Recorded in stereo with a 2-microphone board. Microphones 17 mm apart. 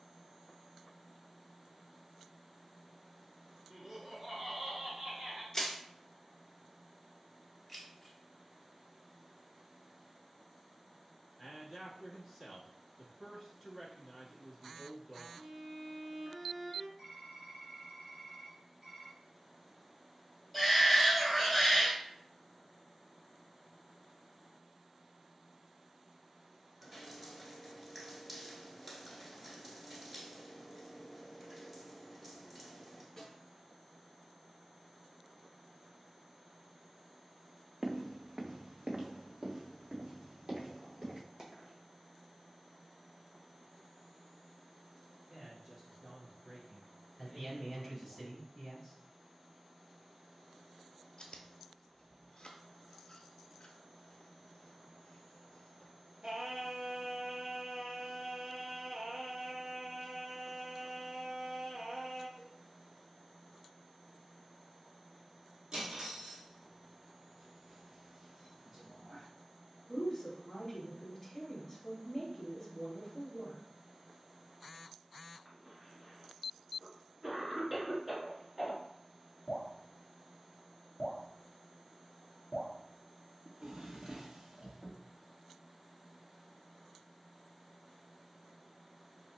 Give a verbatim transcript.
And after himself, the first to recognize it was the old dog. Just as dawn was breaking. Has the enemy entered the city? He asked. Who supplied you with the materials for making this wonderful work?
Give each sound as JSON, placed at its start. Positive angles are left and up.
{"t": 3.7, "sound": "laughter", "side_deg": -25, "distance_m": 1.5}
{"t": 5.5, "sound": "crushing", "side_deg": 15, "distance_m": 1.2}
{"t": 7.7, "sound": "keys jangling", "side_deg": -10, "distance_m": 1.2}
{"t": 11.4, "sound": "a man speaking", "side_deg": -20, "distance_m": 1.1}
{"t": 15.3, "sound": "a violin", "side_deg": -15, "distance_m": 0.9}
{"t": 17.0, "sound": "typing on a keyboard", "side_deg": -40, "distance_m": 1.8}
{"t": 20.5, "sound": "a shout", "side_deg": -15, "distance_m": 1.7}
{"t": 26.8, "sound": "dripping", "side_deg": -15, "distance_m": 1.1}
{"t": 33.2, "sound": "a snare drum", "side_deg": 20, "distance_m": 1.7}
{"t": 37.8, "sound": "footsteps", "side_deg": -35, "distance_m": 0.5}
{"t": 41.4, "sound": "a dropped coin", "side_deg": -40, "distance_m": 1.3}
{"t": 45.3, "sound": "a man speaking", "side_deg": -30, "distance_m": 1.9}
{"t": 47.2, "sound": "a man speaking", "side_deg": -15, "distance_m": 1.3}
{"t": 51.2, "sound": "chewing", "side_deg": 65, "distance_m": 0.6}
{"t": 56.2, "sound": "singing", "side_deg": -50, "distance_m": 1.4}
{"t": 62.4, "sound": "a cowbell", "side_deg": 30, "distance_m": 1.9}
{"t": 65.7, "sound": "cutlery clinking", "side_deg": -55, "distance_m": 1.7}
{"t": 69.9, "sound": "a woman speaking", "side_deg": 0, "distance_m": 1.6}
{"t": 75.5, "sound": "a cough", "side_deg": -15, "distance_m": 1.7}
{"t": 79.5, "sound": "dripping", "side_deg": -25, "distance_m": 1.6}
{"t": 83.5, "sound": "a drawer", "side_deg": -60, "distance_m": 0.9}